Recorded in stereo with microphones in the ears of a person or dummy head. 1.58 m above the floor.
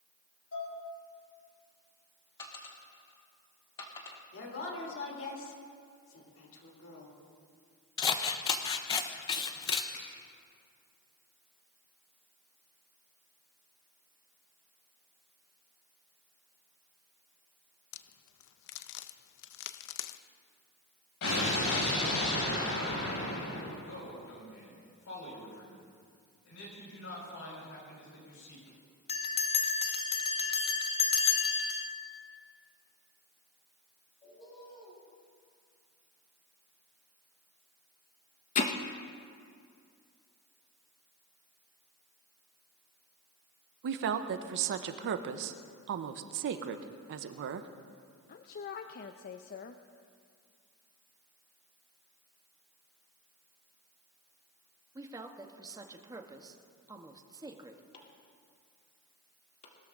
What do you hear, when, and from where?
0.5 s dishes clattering: 65° left (ahead or behind), 3 m
2.4 s a dropped coin: 25° left (ahead or behind), 1.5 m
4.3 s a woman speaking: 70° left (ahead or behind), 3 m
8.0 s scissors: 25° left (ahead or behind), 0.6 m
9.9 s a finger snap: 55° left (ahead or behind), 5.5 m
17.9 s a crack: 75° left (ahead or behind), 0.5 m
21.2 s an explosion: 70° left (ahead or behind), 4 m
23.9 s a man speaking: 75° left (ahead or behind), 5 m
29.1 s a bell: 30° left (ahead or behind), 0.7 m
34.2 s a bird: 30° left (ahead or behind), 5.5 m
38.5 s hammering: 45° left (ahead or behind), 1.2 m
43.8 s a woman speaking: 55° right (ahead or behind), 0.6 m
48.3 s a woman speaking: 50° left (ahead or behind), 0.5 m
55.0 s a woman speaking: 20° right (ahead or behind), 1.0 m
57.9 s chopping: 40° left (ahead or behind), 2.5 m